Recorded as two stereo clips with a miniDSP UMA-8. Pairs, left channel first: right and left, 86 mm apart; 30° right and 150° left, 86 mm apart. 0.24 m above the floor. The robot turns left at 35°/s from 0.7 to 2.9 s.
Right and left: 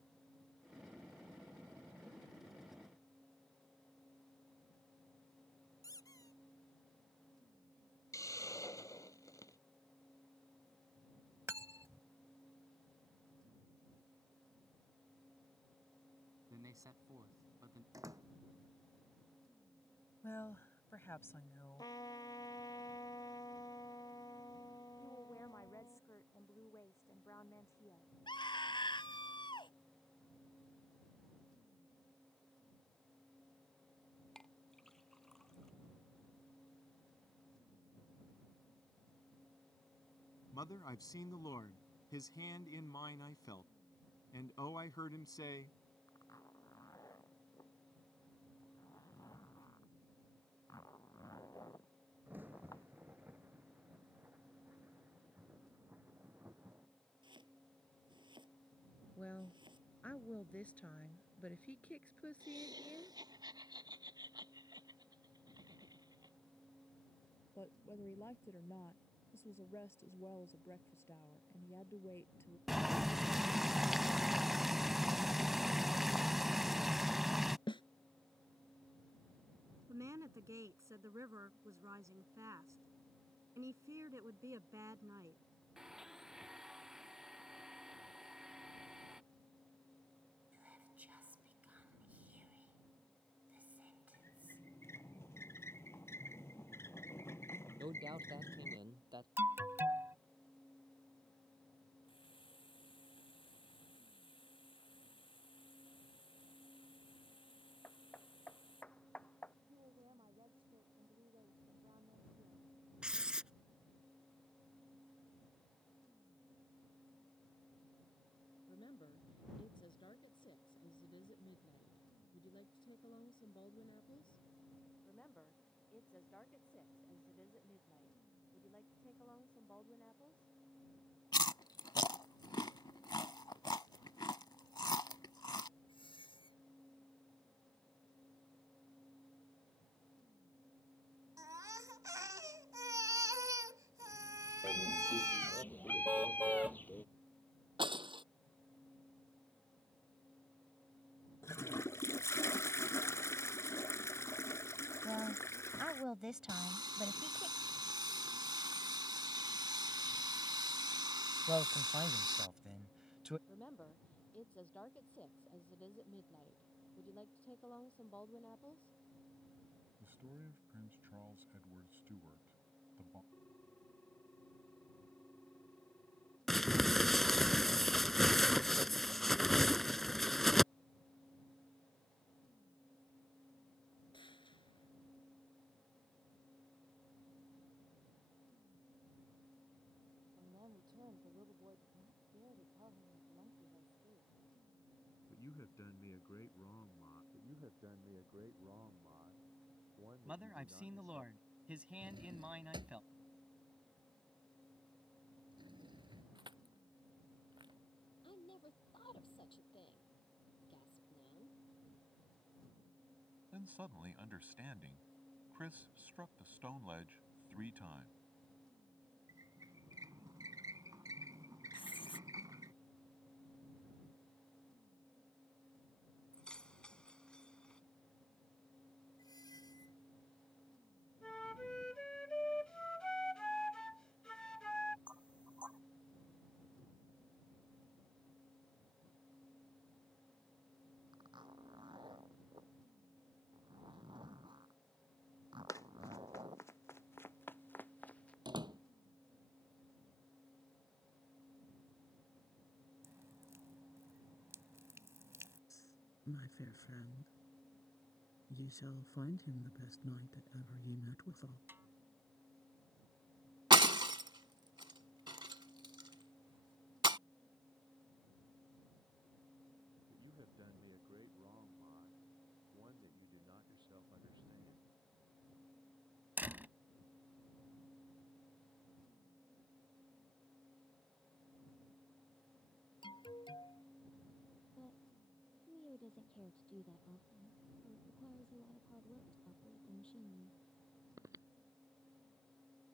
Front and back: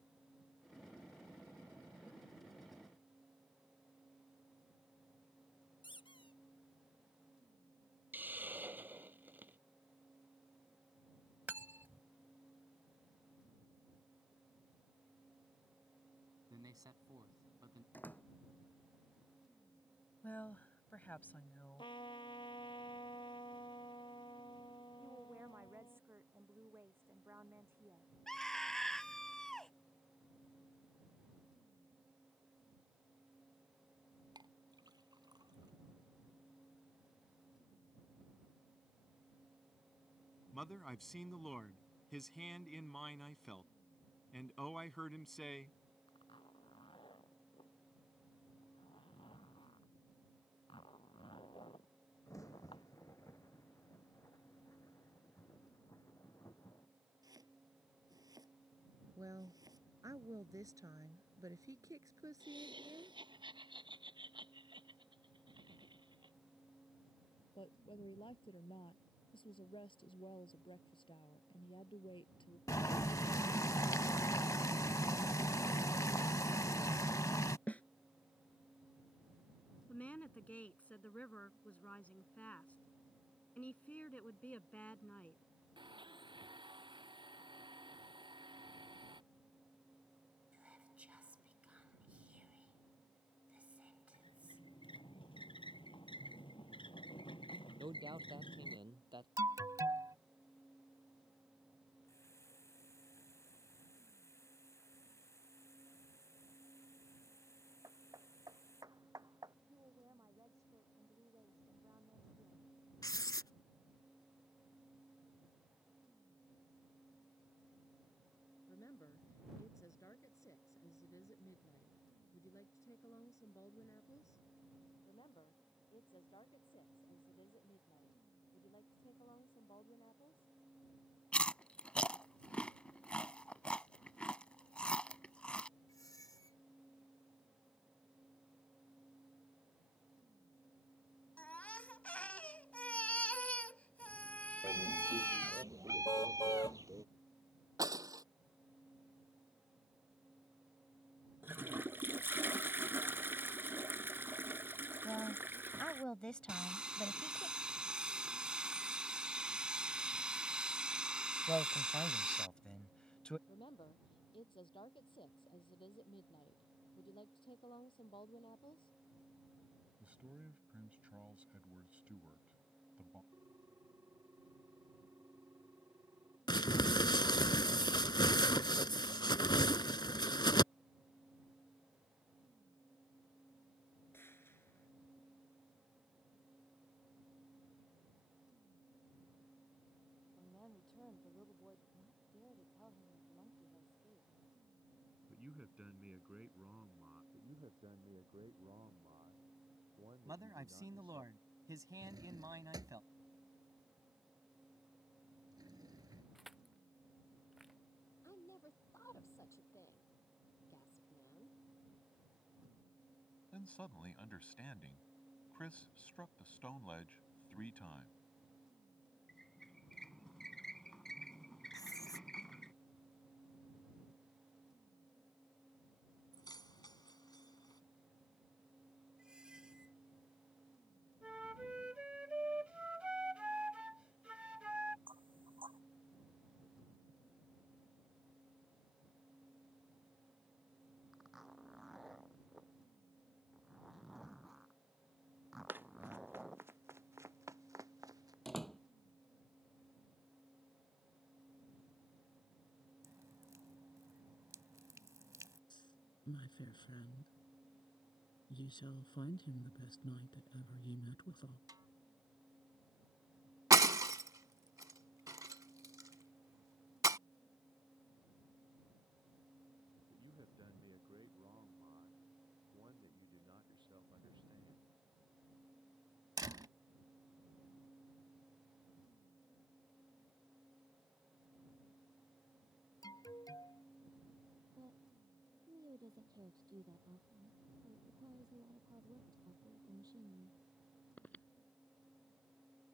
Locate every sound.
5.8 s a squeak: 45° right
8.1 s a hiss: 140° right
11.5 s cutlery clinking: 105° left
16.5 s a man speaking: 125° left
17.9 s a door slam: 40° left
20.2 s a woman speaking: 75° right
21.8 s a trumpet: 50° right
25.0 s a woman speaking: 145° right
28.3 s a scream: 115° right
34.4 s a clink: 175° right
40.5 s a man speaking: 115° right
46.1 s a zipper: 40° right
52.3 s a crack: 20° left
57.2 s chopping: 110° left
59.2 s a woman speaking: 165° right
62.4 s laughter: 130° left
67.5 s a woman speaking: 30° right
72.7 s boiling: 5° left
77.7 s a snare drum: 100° right
79.9 s a woman speaking: 40° left
85.8 s a blender: 175° left
90.5 s whispering: 110° left
94.1 s a squeak: 30° right
97.8 s a man speaking: 125° left
99.4 s an alarm: 135° left
102.0 s a running tap: 85° right
107.8 s hammering: 165° right
109.7 s a woman speaking: 100° left
113.0 s writing: 10° left
118.7 s a woman speaking: 80° right
125.0 s a woman speaking: 15° right
131.3 s chewing: 105° right
135.9 s a squeak: 75° right
141.4 s a baby crying: 45° left
144.6 s a scream: 160° right
146.1 s a car horn: 15° left
147.8 s breaking glass: 105° left
151.4 s a toilet flushing: 145° right
155.0 s a woman speaking: 25° left
156.5 s sawing: 70° left
161.5 s a man speaking: 25° left
163.5 s a woman speaking: 15° right
170.0 s a man speaking: 100° left
173.3 s a ringtone: 155° right
176.5 s crumpling: 5° right
184.1 s a gunshot: 90° right
190.4 s a woman speaking: 55° left
195.3 s a man speaking: 135° right
197.3 s a man speaking: 140° left
200.2 s a man speaking: 160° left
202.0 s a drawer: 110° left
206.3 s crushing: 60° left
208.2 s a woman speaking: 85° right
213.5 s a man speaking: 35° left
219.3 s a squeak: 55° left
221.7 s writing: 75° right
226.3 s keys jangling: 15° right
229.2 s a squeak: 130° right
231.2 s a flute: 155° right
235.1 s knocking: 165° left
241.1 s a zipper: 65° left
245.7 s running footsteps: 140° right; by 248.3 s 165° right
248.4 s a door slam: 55° left
253.0 s dripping: 125° left
255.7 s a woman speaking: 45° right
261.7 s a snare drum: 145° left
263.7 s breaking glass: 105° left
270.1 s a man speaking: 120° left
276.4 s a door slam: 150° left
283.0 s an alarm: 70° right
284.8 s a woman speaking: 170° right
291.2 s breathing: 40° left